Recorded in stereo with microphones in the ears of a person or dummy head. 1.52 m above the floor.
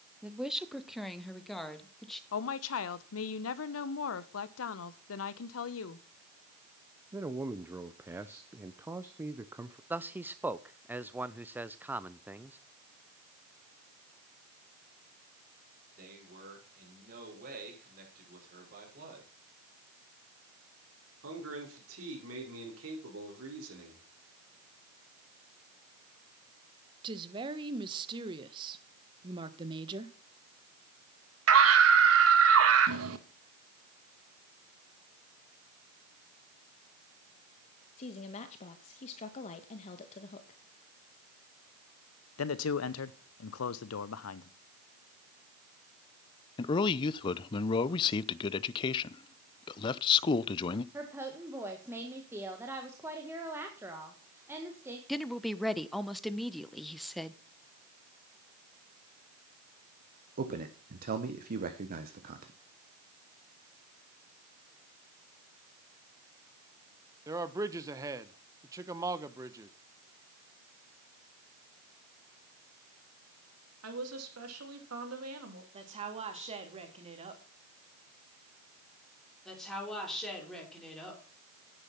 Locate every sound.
0.2 s a woman speaking: 5° right (ahead or behind), 0.7 m; by 2.2 s 5° left (ahead or behind), 2.0 m
2.3 s a woman speaking: 80° left, 1.0 m
7.1 s a man speaking: 15° right (ahead or behind), 0.6 m
9.9 s a man speaking: 10° right (ahead or behind), 0.6 m
16.0 s a man speaking: 50° right (ahead or behind), 5.5 m
21.2 s a man speaking: 80° right, 4.5 m
27.0 s a woman speaking: 25° right (ahead or behind), 1.1 m
31.5 s a scream: 80° right, 1.6 m
38.0 s a woman speaking: 40° left (ahead or behind), 1.2 m
42.4 s a man speaking: 80° left, 0.8 m
46.6 s a man speaking: 30° left (ahead or behind), 0.6 m
50.9 s a woman speaking: 10° right (ahead or behind), 1.6 m
55.1 s a woman speaking: 5° left (ahead or behind), 0.9 m
60.4 s a man speaking: 45° right (ahead or behind), 1.0 m
67.3 s a man speaking: 15° right (ahead or behind), 0.8 m
73.8 s a woman speaking: 85° right, 3 m
75.7 s a woman speaking: 35° right (ahead or behind), 2 m
79.5 s a woman speaking: 5° left (ahead or behind), 5 m